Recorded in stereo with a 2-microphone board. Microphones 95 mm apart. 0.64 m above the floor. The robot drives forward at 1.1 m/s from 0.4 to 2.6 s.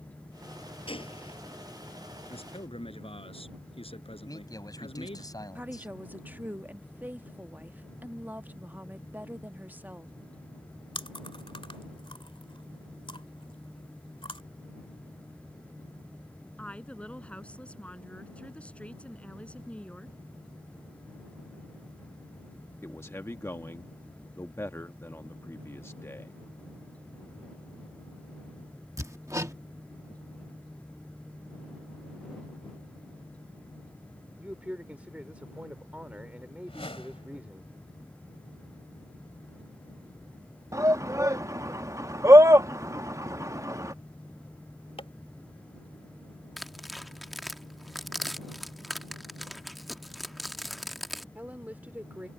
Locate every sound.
0.9 s a gunshot: 70° left (ahead or behind); by 1.4 s 65° left (ahead or behind)
2.3 s a man speaking: 80° left
4.2 s a man speaking: 40° left (ahead or behind)
5.5 s a woman speaking: 20° right (ahead or behind)
10.9 s chewing: 65° left (ahead or behind)
16.6 s a woman speaking: 15° left (ahead or behind)
22.8 s a man speaking: 25° left (ahead or behind)
29.0 s hammering: 35° right (ahead or behind)
34.4 s a man speaking: 15° right (ahead or behind)
36.7 s a whoosh: 80° left
40.7 s a shout: 30° right (ahead or behind)
45.0 s chopping: 80° left
46.6 s tearing paper: centre (ahead or behind)
51.4 s a woman speaking: 15° right (ahead or behind)